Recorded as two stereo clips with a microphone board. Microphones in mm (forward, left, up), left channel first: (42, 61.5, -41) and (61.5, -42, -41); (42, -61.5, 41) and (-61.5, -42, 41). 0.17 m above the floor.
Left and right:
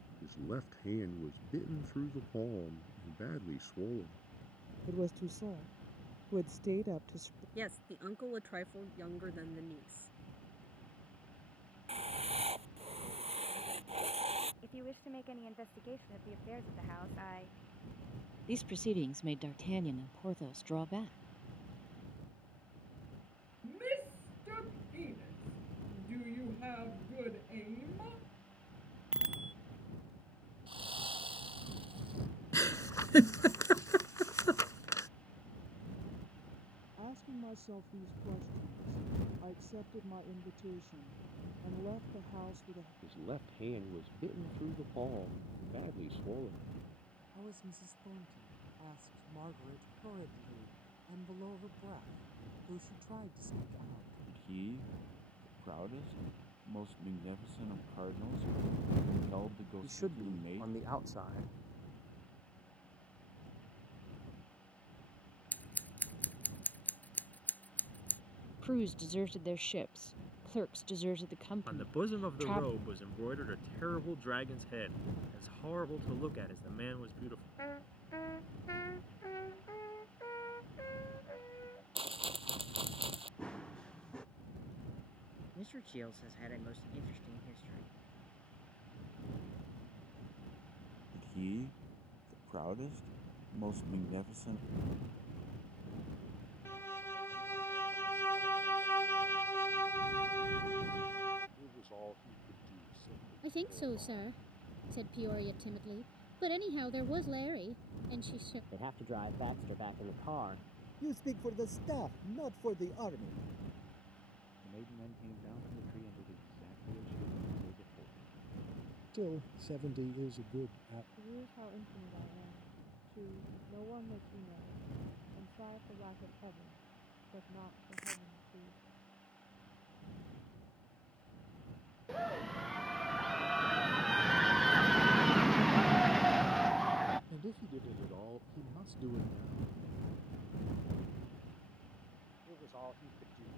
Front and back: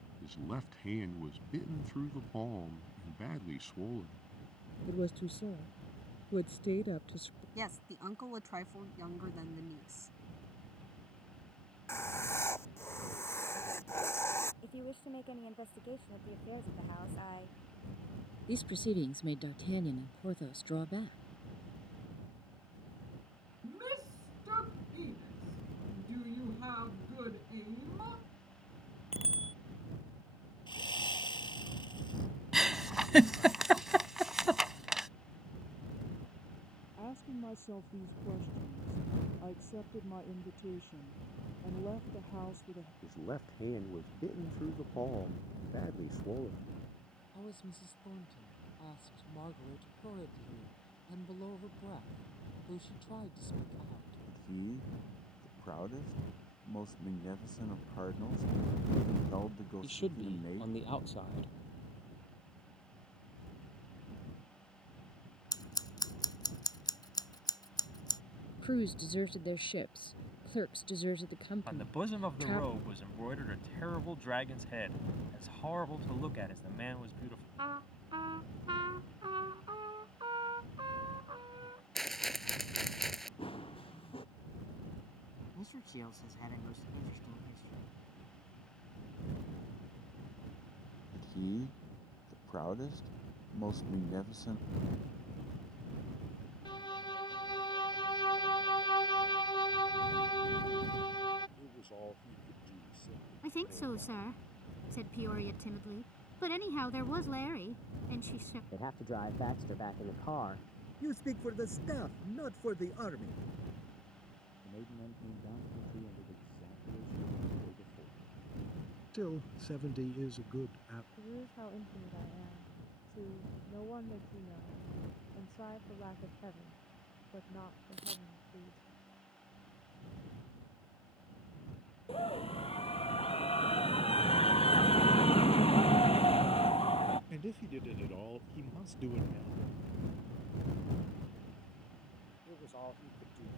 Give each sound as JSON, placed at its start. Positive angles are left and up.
{"t": 0.2, "sound": "a man speaking", "azimuth_deg": 75}
{"t": 4.9, "sound": "a woman speaking", "azimuth_deg": -25}
{"t": 7.5, "sound": "a woman speaking", "azimuth_deg": -140}
{"t": 11.9, "sound": "writing", "azimuth_deg": -75}
{"t": 14.6, "sound": "a woman speaking", "azimuth_deg": 30}
{"t": 18.5, "sound": "a woman speaking", "azimuth_deg": 20}
{"t": 23.6, "sound": "a shout", "azimuth_deg": -145}
{"t": 29.1, "sound": "a bicycle bell", "azimuth_deg": 5}
{"t": 30.7, "sound": "sawing", "azimuth_deg": -50}
{"t": 32.5, "sound": "a giggle", "azimuth_deg": 90}
{"t": 37.0, "sound": "a woman speaking", "azimuth_deg": -75}
{"t": 43.0, "sound": "a man speaking", "azimuth_deg": -65}
{"t": 47.3, "sound": "a woman speaking", "azimuth_deg": -45}
{"t": 54.3, "sound": "a man speaking", "azimuth_deg": -60}
{"t": 59.8, "sound": "a man speaking", "azimuth_deg": -20}
{"t": 65.5, "sound": "scissors", "azimuth_deg": 30}
{"t": 68.6, "sound": "a woman speaking", "azimuth_deg": 20}
{"t": 71.7, "sound": "a man speaking", "azimuth_deg": 50}
{"t": 77.6, "sound": "a trumpet", "azimuth_deg": 150}
{"t": 82.0, "sound": "a rattle", "azimuth_deg": -95}
{"t": 83.4, "sound": "running footsteps", "azimuth_deg": 20}
{"t": 85.5, "sound": "a man speaking", "azimuth_deg": 25}
{"t": 91.1, "sound": "a man speaking", "azimuth_deg": -65}
{"t": 96.7, "sound": "a violin", "azimuth_deg": 35}
{"t": 101.6, "sound": "a man speaking", "azimuth_deg": 25}
{"t": 103.4, "sound": "a woman speaking", "azimuth_deg": -75}
{"t": 108.7, "sound": "a man speaking", "azimuth_deg": -50}
{"t": 111.0, "sound": "a man speaking", "azimuth_deg": 50}
{"t": 114.6, "sound": "a man speaking", "azimuth_deg": 20}
{"t": 119.1, "sound": "a man speaking", "azimuth_deg": -90}
{"t": 121.1, "sound": "a woman speaking", "azimuth_deg": -60}
{"t": 127.9, "sound": "chopping", "azimuth_deg": -175}
{"t": 132.1, "sound": "a scream", "azimuth_deg": 15}
{"t": 137.3, "sound": "a man speaking", "azimuth_deg": -100}
{"t": 142.5, "sound": "a man speaking", "azimuth_deg": -20}